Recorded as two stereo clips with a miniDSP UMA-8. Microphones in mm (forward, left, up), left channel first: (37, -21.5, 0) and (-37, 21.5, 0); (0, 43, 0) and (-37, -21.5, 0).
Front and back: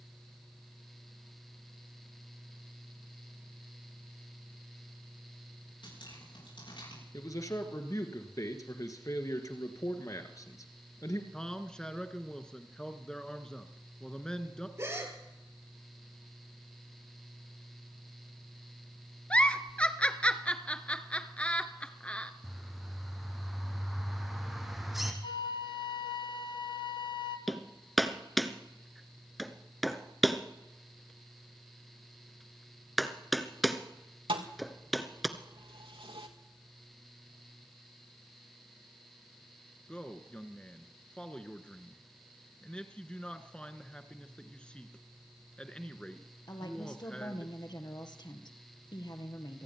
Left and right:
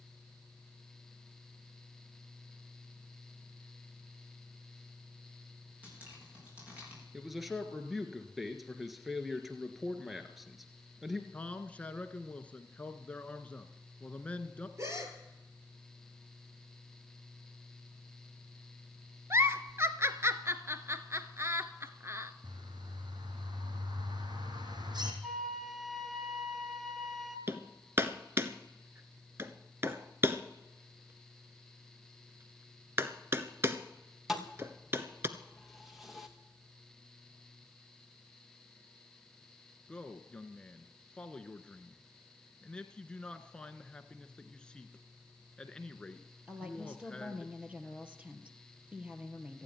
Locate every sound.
5.8 s dripping: 50° right, 9.5 m
7.1 s a man speaking: 30° right, 1.8 m
11.3 s a man speaking: 35° left, 1.1 m
14.8 s a gasp: 160° right, 2.5 m
19.3 s a giggle: 100° right, 0.9 m
22.4 s a bird: 120° right, 2.5 m
25.2 s a flute: 30° right, 1.4 m
27.5 s hammering: 120° right, 1.0 m
34.3 s a thud: 155° left, 2 m
39.9 s a man speaking: 20° left, 1.1 m
46.5 s a woman speaking: 50° right, 2 m